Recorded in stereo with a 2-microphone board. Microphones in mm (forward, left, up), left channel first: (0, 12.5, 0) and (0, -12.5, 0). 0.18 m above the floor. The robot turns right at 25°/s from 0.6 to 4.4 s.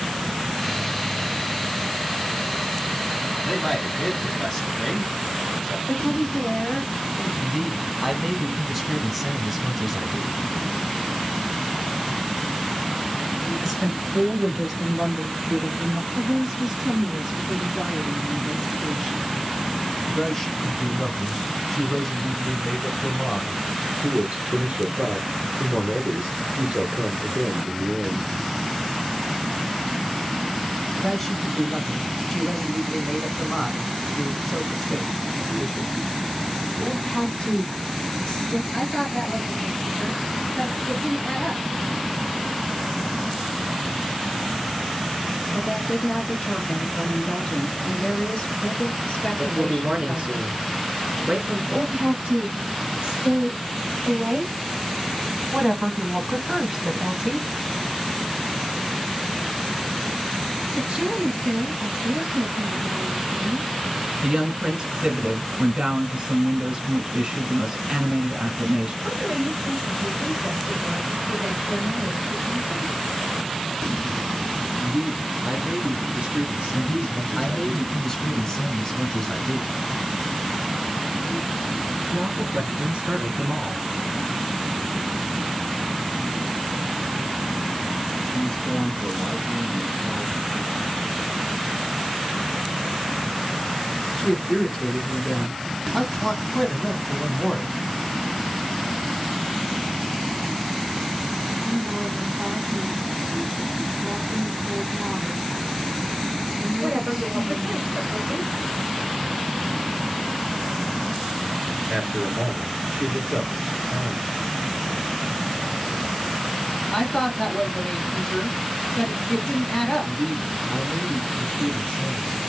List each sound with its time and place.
3.5 s a man speaking: 20° left (ahead or behind), 1.3 m; by 5.8 s 25° left (ahead or behind), 1.3 m
5.9 s a woman speaking: 50° left (ahead or behind), 2.5 m
7.4 s a man speaking: centre (ahead or behind), 1.0 m
13.6 s a woman speaking: centre (ahead or behind), 1.8 m
16.1 s a woman speaking: 10° right (ahead or behind), 2.0 m
20.1 s a man speaking: 15° left (ahead or behind), 1.2 m
24.0 s a man speaking: 50° right (ahead or behind), 3 m
31.0 s a man speaking: 20° left (ahead or behind), 1.3 m
36.8 s a woman speaking: 40° left (ahead or behind), 1.3 m
38.7 s a woman speaking: 45° left (ahead or behind), 2.5 m
45.5 s a woman speaking: 60° left (ahead or behind), 3 m
49.4 s a man speaking: 45° right (ahead or behind), 3 m
51.7 s a woman speaking: 45° right (ahead or behind), 3 m
55.5 s a woman speaking: 10° right (ahead or behind), 1.1 m
60.7 s a woman speaking: 40° right (ahead or behind), 1.9 m
64.2 s a woman speaking: 35° right (ahead or behind), 1.8 m
69.0 s a woman speaking: 35° right (ahead or behind), 3 m
74.8 s a man speaking: 50° right (ahead or behind), 3 m
76.7 s a man speaking: 30° left (ahead or behind), 1.8 m
82.1 s a man speaking: 50° right (ahead or behind), 2 m
88.3 s a man speaking: 30° left (ahead or behind), 2.5 m
94.2 s a man speaking: 35° left (ahead or behind), 1.5 m
95.9 s a man speaking: 25° left (ahead or behind), 1.4 m
101.6 s a woman speaking: 10° right (ahead or behind), 1.5 m
106.8 s a woman speaking: 35° right (ahead or behind), 3 m
111.9 s a man speaking: 30° right (ahead or behind), 2.5 m
116.9 s a woman speaking: 45° left (ahead or behind), 1.5 m
120.0 s a man speaking: 50° left (ahead or behind), 1.9 m